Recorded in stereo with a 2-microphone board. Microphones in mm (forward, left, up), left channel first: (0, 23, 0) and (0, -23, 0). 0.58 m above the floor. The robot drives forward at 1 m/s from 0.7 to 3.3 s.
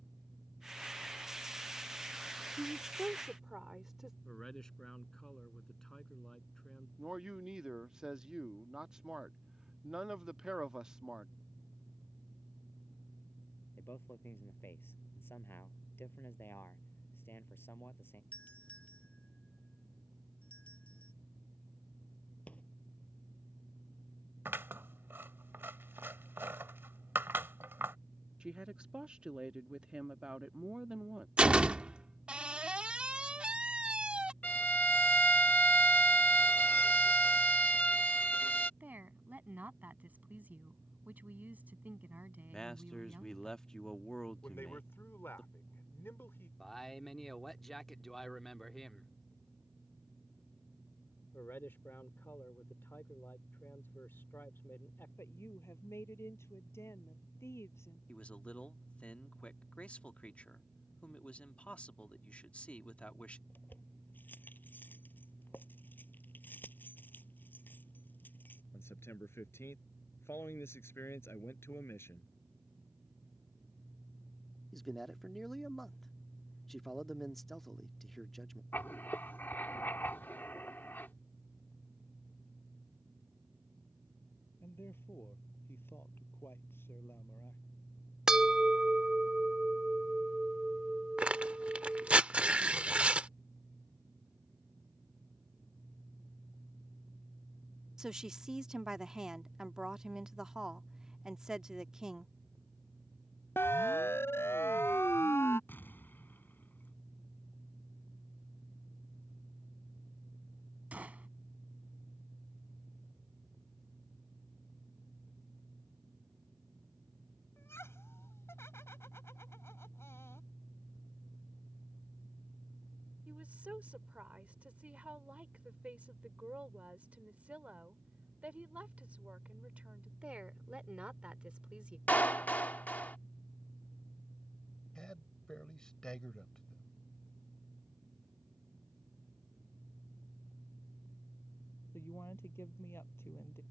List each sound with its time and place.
2.6 s a woman speaking: 15° right (ahead or behind)
4.2 s a man speaking: 10° left (ahead or behind)
7.0 s a man speaking: 15° right (ahead or behind)
13.8 s a man speaking: 60° left (ahead or behind)
18.3 s a doorbell: 35° left (ahead or behind)
22.5 s a rattle: 30° left (ahead or behind)
24.4 s scissors: 55° right (ahead or behind)
28.4 s a woman speaking: 20° right (ahead or behind)
31.4 s a door slam: 25° right (ahead or behind)
34.4 s a violin: 35° left (ahead or behind)
38.8 s a woman speaking: 45° right (ahead or behind)
42.5 s a man speaking: 15° left (ahead or behind)
44.4 s a man speaking: 60° left (ahead or behind)
46.6 s a man speaking: 5° left (ahead or behind)
51.3 s a man speaking: 60° left (ahead or behind)
55.2 s a woman speaking: 80° left
58.1 s a man speaking: 30° left (ahead or behind)
63.5 s keys jangling: 50° left (ahead or behind)
68.7 s a man speaking: 75° left (ahead or behind)
74.7 s a man speaking: 5° left (ahead or behind)
78.7 s writing: 50° left (ahead or behind)
84.6 s a man speaking: 60° left (ahead or behind)
88.3 s a bell: 15° right (ahead or behind)
91.2 s tearing paper: 30° right (ahead or behind)
98.0 s a woman speaking: 10° right (ahead or behind)
103.6 s a siren: 65° left (ahead or behind); by 105.6 s 70° left (ahead or behind)
105.7 s an explosion: 50° left (ahead or behind)
110.9 s a gunshot: 35° right (ahead or behind)
117.6 s laughter: 75° left (ahead or behind)
123.3 s a woman speaking: 35° right (ahead or behind)
130.2 s a woman speaking: 25° right (ahead or behind)
132.1 s a clap: 40° left (ahead or behind)
134.9 s a man speaking: 20° left (ahead or behind)
141.9 s a woman speaking: 65° left (ahead or behind)